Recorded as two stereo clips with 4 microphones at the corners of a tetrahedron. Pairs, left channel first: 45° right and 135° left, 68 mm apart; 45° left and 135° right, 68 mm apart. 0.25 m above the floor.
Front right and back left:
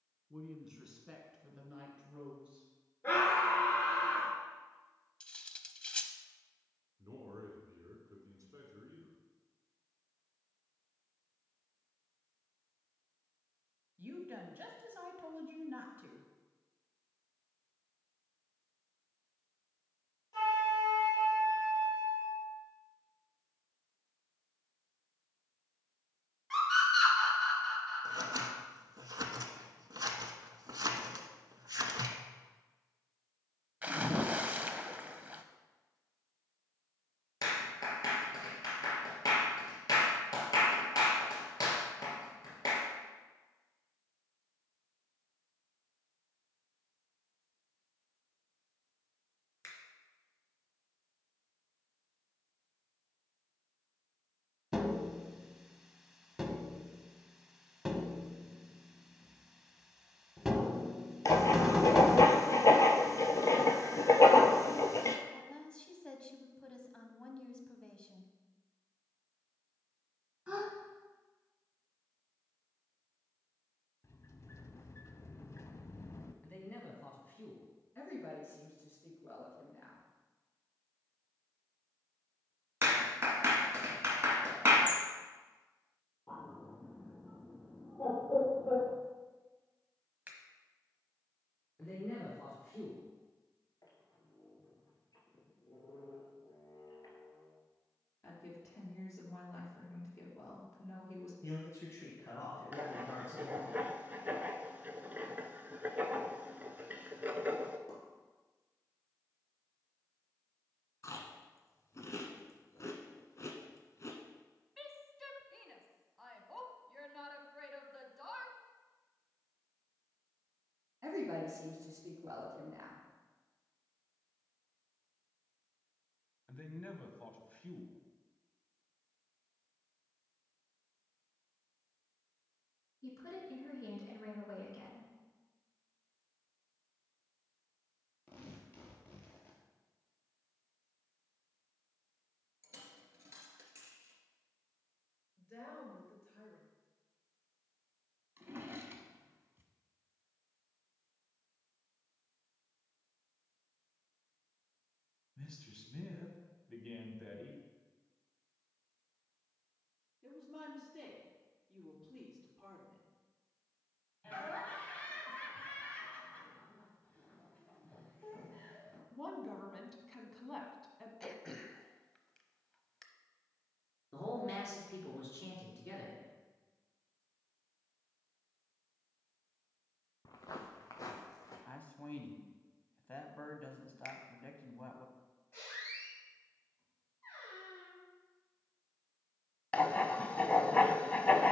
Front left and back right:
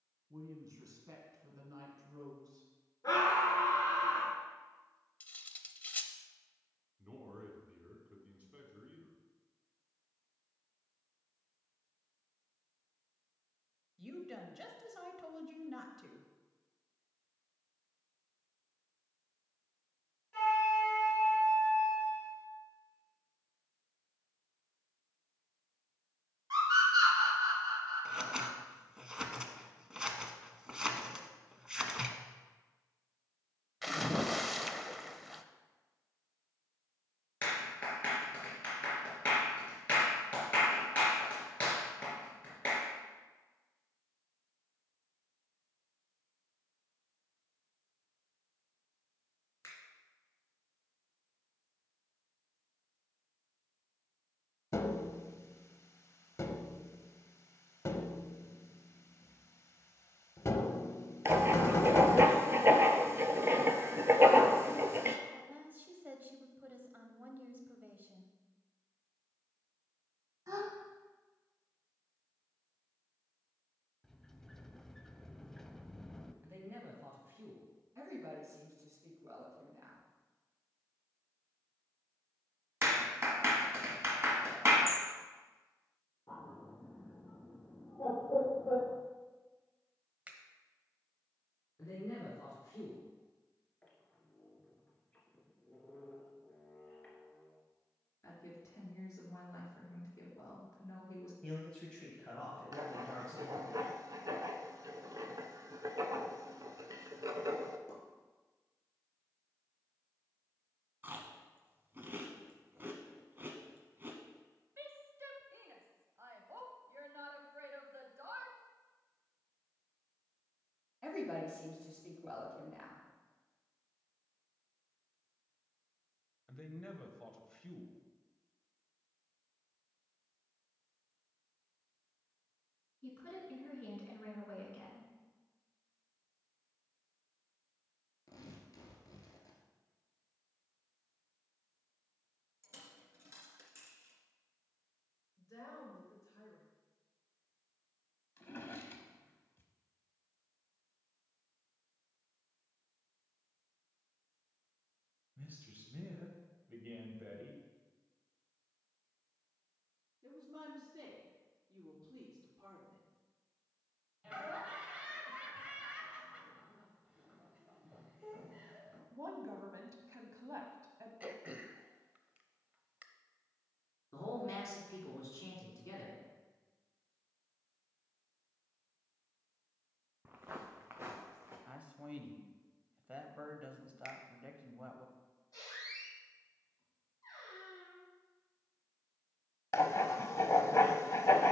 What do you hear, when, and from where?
0.3 s a woman speaking: 140° right, 1.4 m; by 2.7 s 155° right, 3 m
3.0 s a scream: 10° left, 3 m
5.2 s cutlery clinking: 10° left, 0.5 m
7.0 s a man speaking: 160° left, 2.0 m
14.0 s a woman speaking: 140° left, 1.2 m
20.3 s a flute: 25° right, 4.5 m
26.5 s a scream: 135° right, 3.5 m
28.1 s scissors: 145° left, 0.8 m
33.8 s a splash: 135° left, 0.5 m
37.4 s a clap: 20° right, 3 m
49.6 s a finger snap: 5° right, 2.5 m
54.7 s tapping: 55° left, 0.6 m
61.2 s writing: 85° right, 0.9 m
65.3 s a woman speaking: 105° right, 1.1 m
70.5 s a gasp: 155° right, 1.5 m
74.0 s a sliding door: 40° right, 0.5 m
76.4 s a man speaking: 95° right, 2 m
78.0 s a woman speaking: 100° right, 2.5 m
82.8 s a clap: straight behind, 2 m
84.9 s hammering: 105° right, 2.5 m
86.3 s a bird: 5° left, 3.5 m
90.3 s a finger snap: 175° left, 1.3 m
91.8 s a man speaking: 10° left, 3 m
93.8 s a squeak: 30° right, 1.6 m
98.2 s a woman speaking: 5° right, 4 m
101.4 s a man speaking: 30° right, 1.9 m
102.7 s writing: 160° right, 0.7 m
107.9 s a pop: 5° right, 3.5 m
111.0 s chewing: 80° right, 1.1 m
114.8 s a woman speaking: 130° right, 1.4 m
121.0 s a woman speaking: 150° left, 1.6 m
126.5 s a man speaking: 20° right, 1.0 m
133.0 s a woman speaking: 20° right, 3.5 m
138.3 s tearing paper: 15° left, 1.8 m
142.6 s a dropped coin: straight behind, 1.8 m
145.4 s a woman speaking: 10° left, 3.5 m
148.4 s a drawer: 90° left, 0.9 m
155.4 s a man speaking: 115° right, 1.6 m
160.2 s a woman speaking: 140° right, 4 m
164.2 s laughter: 85° right, 1.7 m
169.1 s a woman speaking: 130° right, 1.4 m
171.2 s throat clearing: 115° right, 0.7 m
174.1 s a man speaking: 5° left, 3 m
180.2 s footsteps: 75° right, 1.0 m; by 181.6 s 80° right, 2 m
181.7 s a man speaking: 85° right, 1.0 m
184.1 s a finger snap: 80° right, 0.8 m
185.5 s a squeak: 10° left, 4 m
189.7 s writing: 15° left, 0.6 m